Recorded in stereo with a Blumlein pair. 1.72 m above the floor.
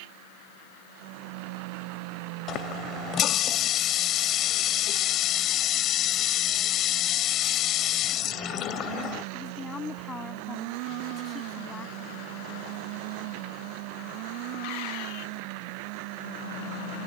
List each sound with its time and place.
2.5 s a running tap: 30° left
9.3 s a woman speaking: 15° left